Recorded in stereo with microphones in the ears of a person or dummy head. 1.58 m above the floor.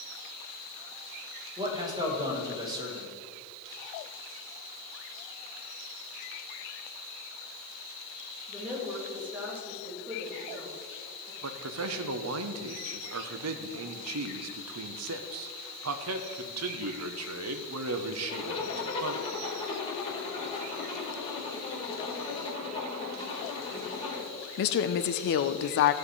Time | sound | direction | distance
1.6 | a man speaking | 20° right (ahead or behind) | 3 m
8.5 | a woman speaking | 5° right (ahead or behind) | 4 m
11.4 | a man speaking | 80° right | 0.8 m
15.8 | a man speaking | 80° right | 0.9 m
18.3 | a zipper | 35° left (ahead or behind) | 4 m
24.6 | a woman speaking | 55° left (ahead or behind) | 0.6 m